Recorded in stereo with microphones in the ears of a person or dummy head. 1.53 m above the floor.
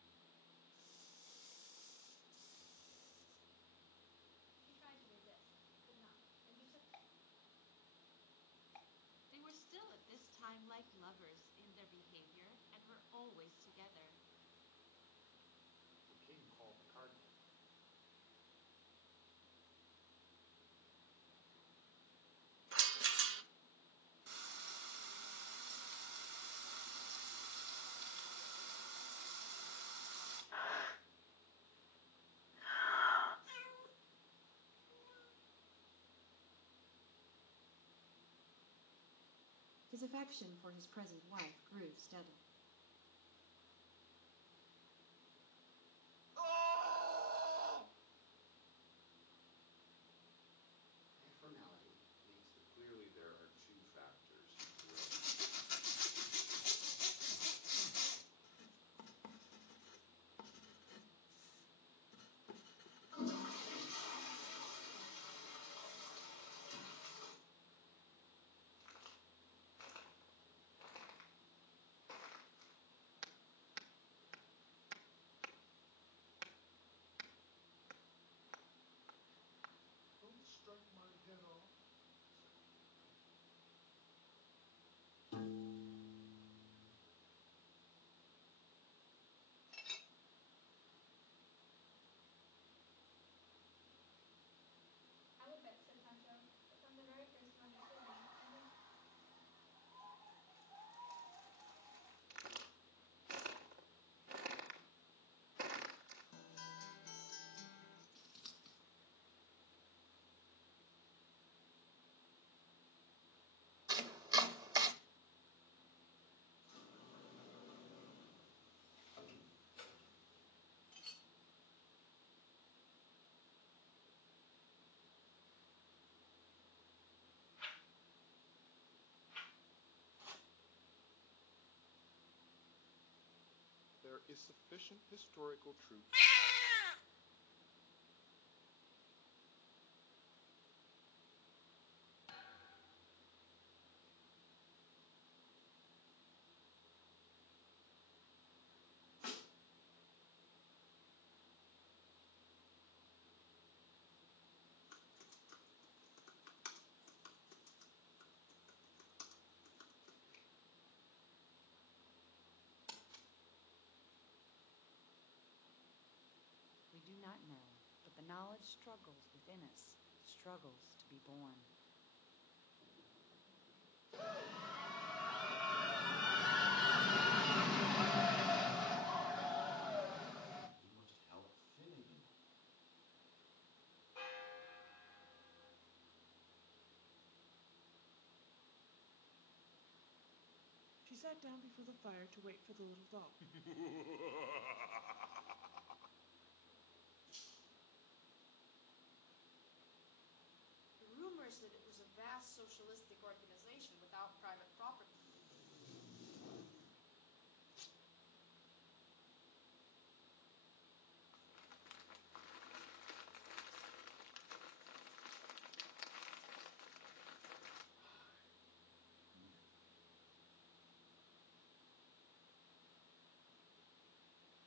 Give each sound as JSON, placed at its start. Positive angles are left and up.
{"t": 0.8, "sound": "crushing", "side_deg": 30, "distance_m": 3.5}
{"t": 4.6, "sound": "a woman speaking", "side_deg": 5, "distance_m": 6.0}
{"t": 6.9, "sound": "a pop", "side_deg": 10, "distance_m": 2.0}
{"t": 9.3, "sound": "a woman speaking", "side_deg": 80, "distance_m": 1.3}
{"t": 16.1, "sound": "a man speaking", "side_deg": -10, "distance_m": 4.0}
{"t": 22.7, "sound": "a rattle", "side_deg": -60, "distance_m": 0.5}
{"t": 24.3, "sound": "frying", "side_deg": -65, "distance_m": 1.4}
{"t": 30.5, "sound": "breathing", "side_deg": 15, "distance_m": 0.9}
{"t": 33.5, "sound": "a cat meowing", "side_deg": 50, "distance_m": 2.0}
{"t": 39.9, "sound": "a woman speaking", "side_deg": -65, "distance_m": 0.7}
{"t": 41.4, "sound": "a finger snap", "side_deg": 25, "distance_m": 4.0}
{"t": 46.4, "sound": "a scream", "side_deg": -50, "distance_m": 0.7}
{"t": 51.2, "sound": "a man speaking", "side_deg": -10, "distance_m": 5.0}
{"t": 52.7, "sound": "a man speaking", "side_deg": 50, "distance_m": 4.0}
{"t": 54.6, "sound": "a zipper", "side_deg": 50, "distance_m": 2.5}
{"t": 58.4, "sound": "writing", "side_deg": 65, "distance_m": 1.4}
{"t": 63.1, "sound": "a toilet flushing", "side_deg": 40, "distance_m": 6.0}
{"t": 68.8, "sound": "a crack", "side_deg": 25, "distance_m": 4.0}
{"t": 73.2, "sound": "hammering", "side_deg": -50, "distance_m": 0.7}
{"t": 80.2, "sound": "a man speaking", "side_deg": -15, "distance_m": 5.0}
{"t": 85.3, "sound": "a piano", "side_deg": 80, "distance_m": 4.0}
{"t": 89.7, "sound": "a clink", "side_deg": 5, "distance_m": 0.6}
{"t": 95.4, "sound": "a woman speaking", "side_deg": -5, "distance_m": 6.5}
{"t": 97.6, "sound": "laughter", "side_deg": -20, "distance_m": 3.0}
{"t": 102.3, "sound": "a crack", "side_deg": -45, "distance_m": 1.3}
{"t": 106.3, "sound": "a guitar", "side_deg": 60, "distance_m": 1.0}
{"t": 108.2, "sound": "scissors", "side_deg": 0, "distance_m": 3.5}
{"t": 113.9, "sound": "chopping", "side_deg": -25, "distance_m": 0.7}
{"t": 116.7, "sound": "a sliding door", "side_deg": 35, "distance_m": 3.5}
{"t": 120.9, "sound": "a clink", "side_deg": 10, "distance_m": 2.0}
{"t": 127.6, "sound": "a whoosh", "side_deg": 5, "distance_m": 2.5}
{"t": 130.2, "sound": "chopping", "side_deg": -10, "distance_m": 0.9}
{"t": 134.0, "sound": "a man speaking", "side_deg": 15, "distance_m": 0.7}
{"t": 136.1, "sound": "a baby crying", "side_deg": 50, "distance_m": 0.9}
{"t": 142.3, "sound": "a thud", "side_deg": 30, "distance_m": 1.7}
{"t": 149.2, "sound": "a snare drum", "side_deg": 50, "distance_m": 4.0}
{"t": 154.9, "sound": "typing on a keyboard", "side_deg": 55, "distance_m": 2.5}
{"t": 160.3, "sound": "a finger snap", "side_deg": 70, "distance_m": 5.5}
{"t": 162.9, "sound": "crumpling", "side_deg": -20, "distance_m": 1.7}
{"t": 166.9, "sound": "a woman speaking", "side_deg": 15, "distance_m": 0.5}
{"t": 172.8, "sound": "a splash", "side_deg": -15, "distance_m": 0.9}
{"t": 174.1, "sound": "a scream", "side_deg": 5, "distance_m": 3.0}
{"t": 180.8, "sound": "a man speaking", "side_deg": 70, "distance_m": 5.5}
{"t": 184.2, "sound": "a bell", "side_deg": 20, "distance_m": 5.0}
{"t": 191.1, "sound": "a woman speaking", "side_deg": -55, "distance_m": 0.7}
{"t": 193.4, "sound": "laughter", "side_deg": 55, "distance_m": 0.8}
{"t": 197.3, "sound": "a dropped coin", "side_deg": -30, "distance_m": 3.5}
{"t": 201.0, "sound": "a woman speaking", "side_deg": 60, "distance_m": 2.0}
{"t": 205.1, "sound": "tape being pulled", "side_deg": 75, "distance_m": 1.2}
{"t": 211.3, "sound": "a rattle", "side_deg": 55, "distance_m": 0.9}
{"t": 218.0, "sound": "whispering", "side_deg": 0, "distance_m": 3.5}
{"t": 219.3, "sound": "breathing", "side_deg": -65, "distance_m": 1.0}